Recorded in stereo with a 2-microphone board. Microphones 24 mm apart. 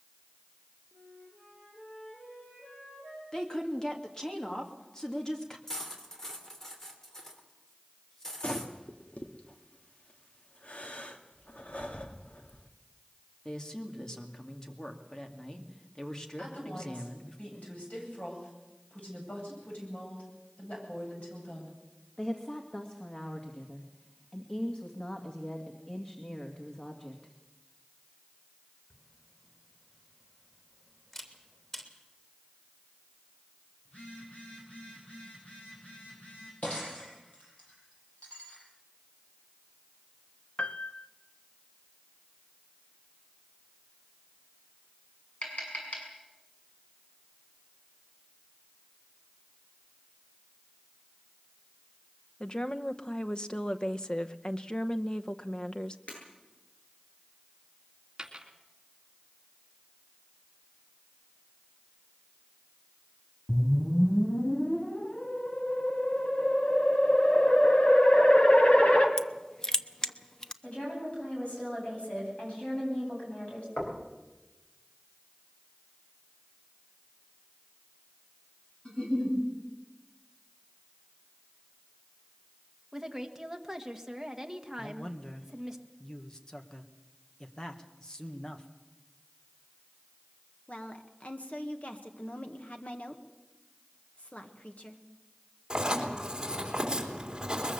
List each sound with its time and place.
0.9 s a flute: 80° left, 8 m
3.3 s a woman speaking: 30° left (ahead or behind), 2 m
5.7 s cutlery clinking: 20° left (ahead or behind), 2.5 m
8.4 s breathing: 75° left (ahead or behind), 1.8 m
13.4 s a man speaking: 30° left (ahead or behind), 2.5 m
16.4 s a woman speaking: 75° left (ahead or behind), 9 m
22.2 s a woman speaking: 35° left (ahead or behind), 2 m
28.9 s a camera shutter: 20° left (ahead or behind), 3 m
33.9 s a phone buzzing: 80° left, 8.5 m
36.6 s breaking glass: 75° left (ahead or behind), 8.5 m
40.6 s a piano: 60° left (ahead or behind), 0.9 m
45.4 s tapping: 70° left (ahead or behind), 6 m
52.4 s a woman speaking: 35° left (ahead or behind), 0.9 m
56.1 s breaking glass: 75° left (ahead or behind), 9 m
58.2 s a dropped coin: 20° right (ahead or behind), 2.0 m
63.5 s a whoosh: 65° left (ahead or behind), 2.5 m
69.2 s crushing: 25° left (ahead or behind), 0.8 m
70.6 s a woman speaking: 65° left (ahead or behind), 9 m
73.8 s knocking: 40° left (ahead or behind), 4.5 m
78.8 s a giggle: 45° left (ahead or behind), 6 m
82.9 s a woman speaking: 10° right (ahead or behind), 1.9 m
84.8 s a man speaking: 35° left (ahead or behind), 1.7 m
90.7 s a woman speaking: 75° left (ahead or behind), 1.6 m
95.7 s writing: 25° right (ahead or behind), 3.5 m